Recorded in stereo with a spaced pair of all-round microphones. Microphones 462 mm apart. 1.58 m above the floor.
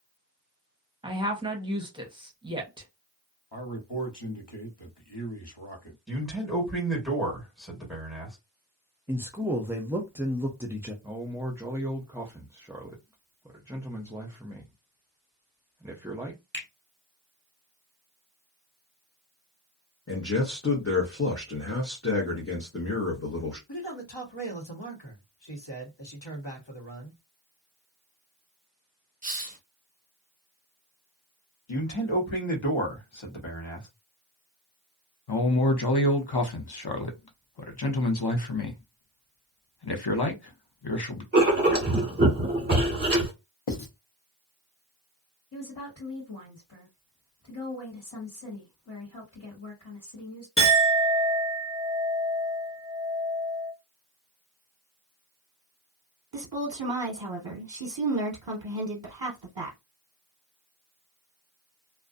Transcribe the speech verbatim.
I have not used this yet. Our reports indicate that the Erie's rocket... Do you intend opening the door? Said the Baroness. In school, they looked and looked at each other. Oh, more jolly old coffins, Charlotte. What a gentleman's life for me. And if you're like... And Jeff stood there flushed and half staggered against the mirror of the little... Put it on the top rail as a marker, she said, as she turned back for the run. Do you intend opening the door? Said the Baroness. Oh, more jolly old coffins, Charlotte. What a gentleman's life for me. And if you're like, yours shall be... He was about to leave Winesburg, to go away to some city where he hoped to get work on a city newspaper. This bold surmise, however, she soon learned comprehended but half the fact.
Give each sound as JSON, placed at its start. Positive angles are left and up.
{"t": 1.0, "sound": "a woman speaking", "side_deg": -10, "distance_m": 0.9}
{"t": 3.5, "sound": "a man speaking", "side_deg": 60, "distance_m": 1.0}
{"t": 6.1, "sound": "a man speaking", "side_deg": 0, "distance_m": 1.4}
{"t": 9.1, "sound": "a man speaking", "side_deg": -5, "distance_m": 0.5}
{"t": 11.0, "sound": "a man speaking", "side_deg": -5, "distance_m": 0.6}
{"t": 16.5, "sound": "a finger snap", "side_deg": 25, "distance_m": 0.6}
{"t": 20.1, "sound": "a man speaking", "side_deg": 30, "distance_m": 0.9}
{"t": 23.7, "sound": "a man speaking", "side_deg": 65, "distance_m": 1.1}
{"t": 29.2, "sound": "a hiss", "side_deg": -20, "distance_m": 0.7}
{"t": 31.7, "sound": "a man speaking", "side_deg": 80, "distance_m": 1.0}
{"t": 35.3, "sound": "a man speaking", "side_deg": 55, "distance_m": 0.7}
{"t": 41.3, "sound": "writing", "side_deg": -20, "distance_m": 1.1}
{"t": 43.7, "sound": "writing", "side_deg": 75, "distance_m": 0.8}
{"t": 45.5, "sound": "a woman speaking", "side_deg": 60, "distance_m": 1.4}
{"t": 50.6, "sound": "a clink", "side_deg": 25, "distance_m": 1.1}
{"t": 56.3, "sound": "a woman speaking", "side_deg": -50, "distance_m": 0.7}